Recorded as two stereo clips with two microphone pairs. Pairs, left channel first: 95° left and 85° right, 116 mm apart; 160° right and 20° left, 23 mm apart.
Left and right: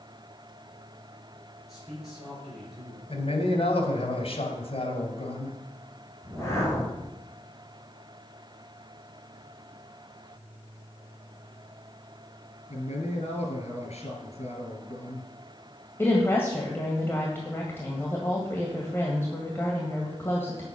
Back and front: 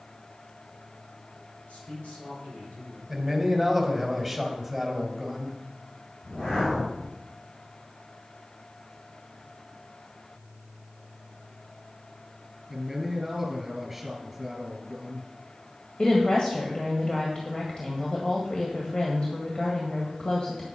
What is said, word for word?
Speak softly too. And many an elephant have I shot with that old gun. And many an elephant have I shot with that old gun. It impressed her during the drive to the rectangle that all three of her friends were regarding her with close attention.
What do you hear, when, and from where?
1.7 s a man speaking: 170° right, 6.5 m
3.1 s a man speaking: 115° left, 2.5 m
6.2 s a whoosh: 165° left, 6.5 m
12.7 s a man speaking: 105° left, 4 m
16.0 s a woman speaking: 165° left, 1.7 m